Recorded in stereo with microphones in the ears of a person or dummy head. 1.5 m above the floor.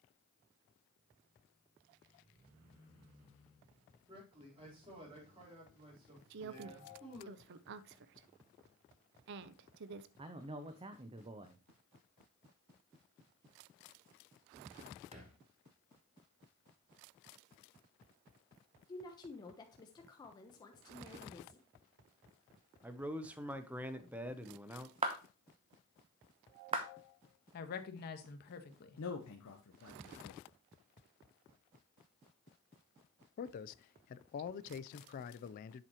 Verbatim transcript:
Correctly, I saw it. I cried out to myself. She opened yeah. it. It was from Oxford. And to this... I don't know what's happening to the boy. Do not you know that Mister Collins wants to marry Lizzie? I rose from my granite bed and went out. I recognized them perfectly. No, Pencroft replied. Porthos had all the taste and pride of a landed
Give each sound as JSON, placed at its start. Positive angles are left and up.
{"t": 4.1, "sound": "a man speaking", "side_deg": -30, "distance_m": 4.0}
{"t": 6.3, "sound": "a woman speaking", "side_deg": -55, "distance_m": 0.8}
{"t": 10.2, "sound": "a man speaking", "side_deg": -20, "distance_m": 0.6}
{"t": 15.1, "sound": "a thud", "side_deg": -35, "distance_m": 2.0}
{"t": 18.9, "sound": "a woman speaking", "side_deg": 20, "distance_m": 1.0}
{"t": 22.8, "sound": "a man speaking", "side_deg": -5, "distance_m": 0.8}
{"t": 25.0, "sound": "a clap", "side_deg": -30, "distance_m": 1.0}
{"t": 27.5, "sound": "a woman speaking", "side_deg": 50, "distance_m": 1.4}
{"t": 29.0, "sound": "a man speaking", "side_deg": 65, "distance_m": 1.1}
{"t": 33.4, "sound": "a man speaking", "side_deg": 45, "distance_m": 0.6}